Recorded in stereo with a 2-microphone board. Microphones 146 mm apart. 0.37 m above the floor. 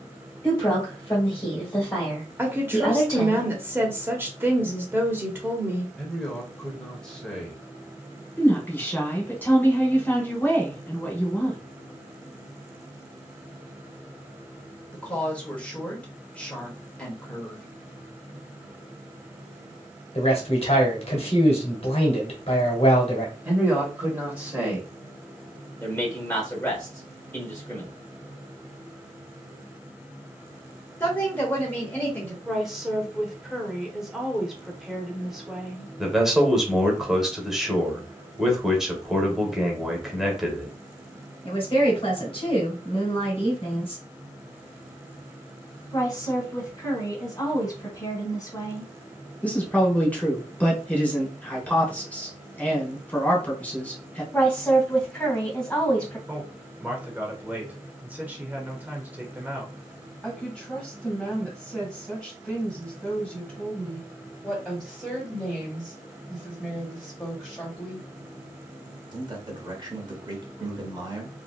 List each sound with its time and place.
0.4 s a woman speaking: 20° left (ahead or behind), 1.5 m
2.4 s a woman speaking: 15° right (ahead or behind), 0.9 m
6.0 s a man speaking: 5° left (ahead or behind), 1.0 m
8.4 s a woman speaking: 15° left (ahead or behind), 1.2 m
14.9 s a woman speaking: 10° left (ahead or behind), 1.2 m
20.1 s a man speaking: 45° left (ahead or behind), 1.5 m
23.4 s a man speaking: 10° right (ahead or behind), 1.8 m
25.8 s a man speaking: 10° left (ahead or behind), 1.1 m
31.0 s a woman speaking: 15° left (ahead or behind), 0.9 m
32.5 s a woman speaking: centre (ahead or behind), 0.9 m
36.0 s a man speaking: centre (ahead or behind), 1.0 m
41.4 s a woman speaking: 40° left (ahead or behind), 1.6 m
45.9 s a woman speaking: 25° left (ahead or behind), 1.0 m
49.4 s a man speaking: 10° left (ahead or behind), 1.2 m
54.3 s a woman speaking: 10° left (ahead or behind), 2 m
56.3 s a man speaking: 10° right (ahead or behind), 0.8 m
60.2 s a woman speaking: 10° left (ahead or behind), 2 m
64.4 s a woman speaking: 5° left (ahead or behind), 2 m
69.1 s a man speaking: 30° right (ahead or behind), 1.0 m